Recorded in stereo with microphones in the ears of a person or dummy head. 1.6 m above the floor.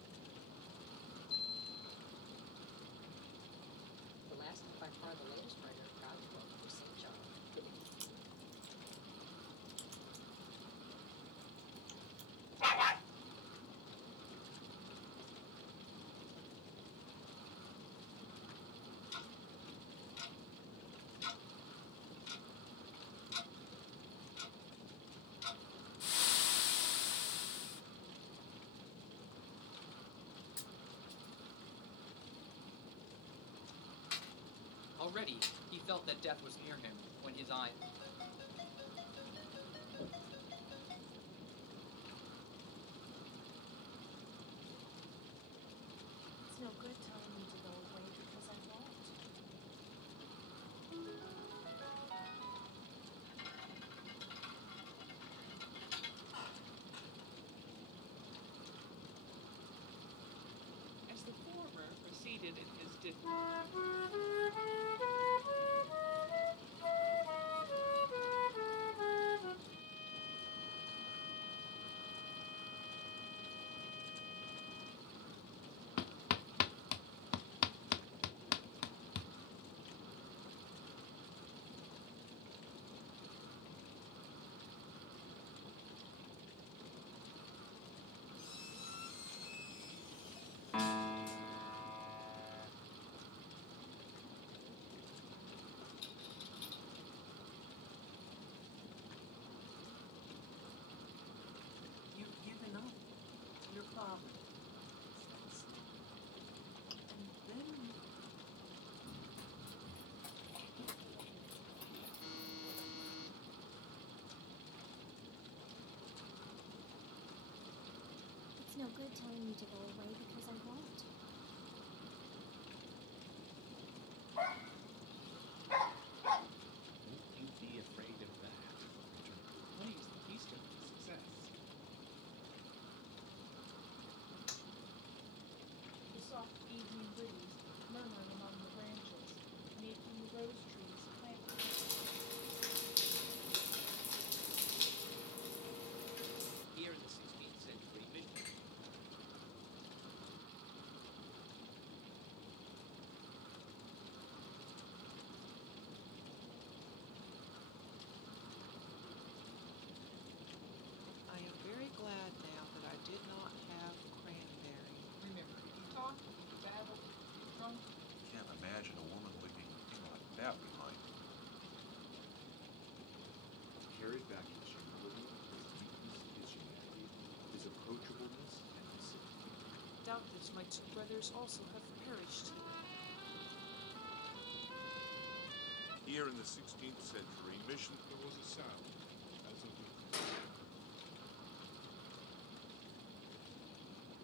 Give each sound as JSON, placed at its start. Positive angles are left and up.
{"t": 1.3, "sound": "a chime", "side_deg": 55, "distance_m": 1.6}
{"t": 4.3, "sound": "a man speaking", "side_deg": 20, "distance_m": 3.5}
{"t": 7.8, "sound": "chewing", "side_deg": -35, "distance_m": 1.6}
{"t": 12.6, "sound": "a dog barking", "side_deg": 30, "distance_m": 3.0}
{"t": 19.1, "sound": "ticking", "side_deg": 80, "distance_m": 2.0}
{"t": 26.0, "sound": "frying", "side_deg": 60, "distance_m": 0.8}
{"t": 30.6, "sound": "a dropped coin", "side_deg": 55, "distance_m": 2.5}
{"t": 35.0, "sound": "a man speaking", "side_deg": 60, "distance_m": 1.3}
{"t": 37.8, "sound": "a ringtone", "side_deg": 60, "distance_m": 2.5}
{"t": 40.0, "sound": "knocking", "side_deg": 70, "distance_m": 3.0}
{"t": 46.4, "sound": "a woman speaking", "side_deg": 20, "distance_m": 1.1}
{"t": 50.6, "sound": "a ringtone", "side_deg": -55, "distance_m": 1.1}
{"t": 53.2, "sound": "a rattle", "side_deg": 60, "distance_m": 3.0}
{"t": 56.3, "sound": "a squeak", "side_deg": 50, "distance_m": 2.0}
{"t": 61.1, "sound": "a woman speaking", "side_deg": -40, "distance_m": 0.7}
{"t": 63.2, "sound": "a flute", "side_deg": 35, "distance_m": 0.9}
{"t": 69.7, "sound": "a violin", "side_deg": 35, "distance_m": 1.7}
{"t": 76.0, "sound": "hammering", "side_deg": 50, "distance_m": 0.5}
{"t": 88.4, "sound": "a squeak", "side_deg": 25, "distance_m": 2.5}
{"t": 90.7, "sound": "a piano", "side_deg": 5, "distance_m": 1.1}
{"t": 96.0, "sound": "a dropped coin", "side_deg": 60, "distance_m": 4.0}
{"t": 102.1, "sound": "a woman speaking", "side_deg": 50, "distance_m": 1.1}
{"t": 106.9, "sound": "chewing", "side_deg": 20, "distance_m": 3.0}
{"t": 109.0, "sound": "running footsteps", "side_deg": 55, "distance_m": 3.0}
{"t": 112.2, "sound": "a buzzer", "side_deg": 10, "distance_m": 3.0}
{"t": 118.6, "sound": "a woman speaking", "side_deg": -20, "distance_m": 0.7}
{"t": 124.4, "sound": "a dog barking", "side_deg": 10, "distance_m": 2.5}
{"t": 127.0, "sound": "a man speaking", "side_deg": -45, "distance_m": 0.6}
{"t": 129.8, "sound": "a woman speaking", "side_deg": -45, "distance_m": 0.5}
{"t": 134.5, "sound": "a clap", "side_deg": 30, "distance_m": 4.0}
{"t": 136.1, "sound": "a woman speaking", "side_deg": 10, "distance_m": 1.4}
{"t": 141.5, "sound": "dripping", "side_deg": 10, "distance_m": 1.5}
{"t": 146.8, "sound": "a man speaking", "side_deg": -65, "distance_m": 0.6}
{"t": 148.3, "sound": "a clink", "side_deg": 25, "distance_m": 1.2}
{"t": 161.3, "sound": "a woman speaking", "side_deg": 60, "distance_m": 0.7}
{"t": 165.2, "sound": "a woman speaking", "side_deg": -30, "distance_m": 1.9}
{"t": 168.2, "sound": "a man speaking", "side_deg": 50, "distance_m": 1.0}
{"t": 173.8, "sound": "a man speaking", "side_deg": 55, "distance_m": 0.8}
{"t": 180.0, "sound": "a woman speaking", "side_deg": 80, "distance_m": 0.8}
{"t": 182.4, "sound": "a trumpet", "side_deg": -25, "distance_m": 1.8}
{"t": 186.1, "sound": "a man speaking", "side_deg": 65, "distance_m": 0.5}
{"t": 188.1, "sound": "a man speaking", "side_deg": 40, "distance_m": 1.5}
{"t": 190.1, "sound": "a gunshot", "side_deg": 50, "distance_m": 0.8}